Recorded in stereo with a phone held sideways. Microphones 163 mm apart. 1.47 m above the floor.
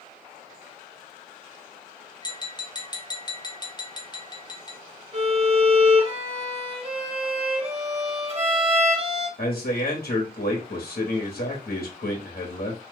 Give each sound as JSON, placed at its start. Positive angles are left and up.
{"t": 2.2, "sound": "tapping", "side_deg": 25, "distance_m": 0.6}
{"t": 5.1, "sound": "a violin", "side_deg": -40, "distance_m": 0.9}
{"t": 9.4, "sound": "a man speaking", "side_deg": 70, "distance_m": 0.9}